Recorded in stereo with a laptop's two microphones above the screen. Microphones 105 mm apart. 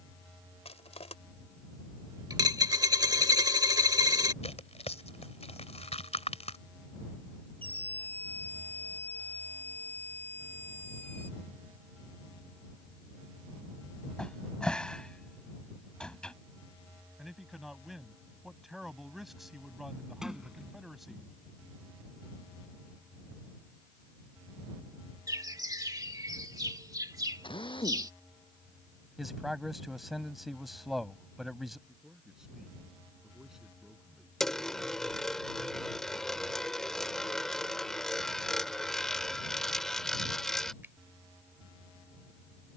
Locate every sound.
0.7 s crushing: 85° left
2.3 s a dropped coin: 40° right (ahead or behind)
4.4 s tearing paper: 85° left
7.6 s a scream: 15° left (ahead or behind)
14.2 s a cupboard door: 10° left (ahead or behind)
17.2 s a man speaking: centre (ahead or behind)
20.2 s a sliding door: 5° right (ahead or behind)
25.3 s a bird: 35° right (ahead or behind)
27.4 s a drill: 55° left (ahead or behind)
29.2 s a man speaking: centre (ahead or behind)
31.9 s a man speaking: 5° right (ahead or behind)
34.4 s a dropped coin: 5° left (ahead or behind)
40.8 s a finger snap: 20° right (ahead or behind)